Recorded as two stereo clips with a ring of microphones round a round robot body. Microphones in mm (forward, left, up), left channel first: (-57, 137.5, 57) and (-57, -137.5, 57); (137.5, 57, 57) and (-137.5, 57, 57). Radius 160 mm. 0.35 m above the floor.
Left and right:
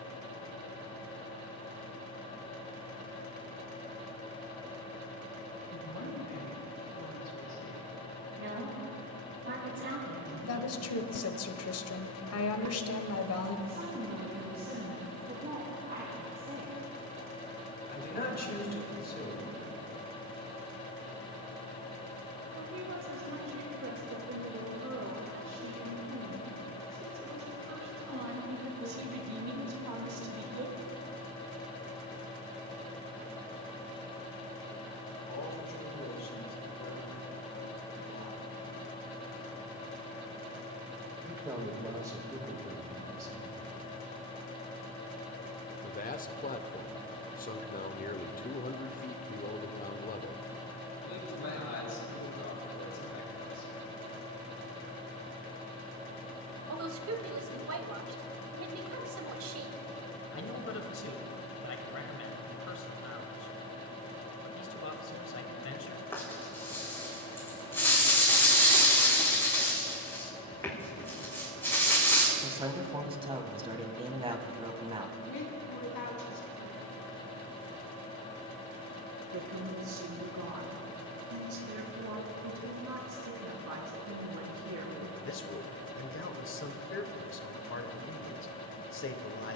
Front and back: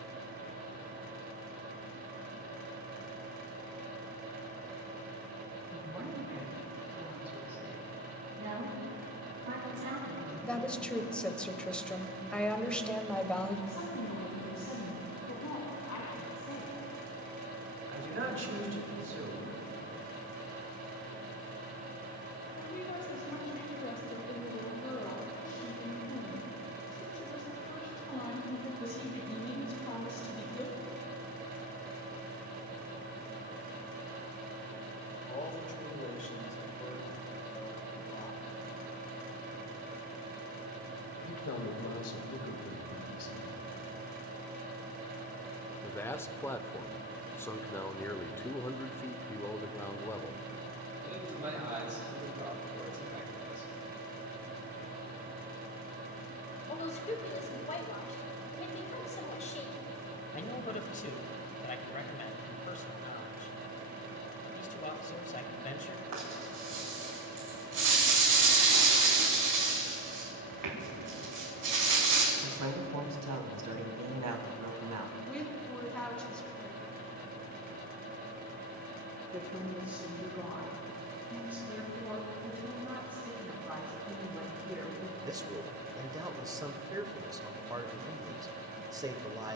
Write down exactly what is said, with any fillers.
That is truth, said Sir Tristram. I understand my value. I do not choose to conceal it. Rita's as much interested in the little girl as she in him, since it was the first time he had was he redeeming his promise to Edith. All the tribulations of birth and life. You found the glass of lubricating, said he. The vast platform, sunk now nearly two hundred feet below the ground level. I lifted my eyes and looked off towards the Magdalis. Although scrupulously whitewashed, it had become somewhat shaky. I know but of two that I can recommend from personal knowledge. Of these two officers, I can venture. The slender form's tongue was darting in and out of her open mouth. With or without his the king will soon be gone, and therefore we will not signify to anyone here. This will, and doubtless some fearfulness on the part of the Indians, save the lives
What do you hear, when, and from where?
5.7 s a woman speaking: 110° left, 6.5 m
8.4 s a woman speaking: 130° right, 8 m
10.4 s a woman speaking: 85° left, 1.6 m
13.7 s a woman speaking: 30° right, 3 m
17.9 s a man speaking: 145° left, 5.5 m
22.6 s a woman speaking: 60° right, 2.0 m
28.8 s a woman speaking: 70° right, 3.5 m
35.3 s a man speaking: 60° left, 3 m
41.2 s a man speaking: 15° right, 2.5 m
45.8 s a man speaking: 75° left, 0.9 m
51.0 s a man speaking: 120° left, 5.5 m
56.7 s a woman speaking: 65° right, 1.7 m
60.3 s a man speaking: 60° left, 1.7 m
66.1 s a rattle: 170° left, 5 m
72.4 s a man speaking: 160° right, 2 m
75.2 s a woman speaking: 85° left, 3.5 m
79.3 s a woman speaking: 95° right, 4 m
85.2 s a man speaking: 105° left, 1.5 m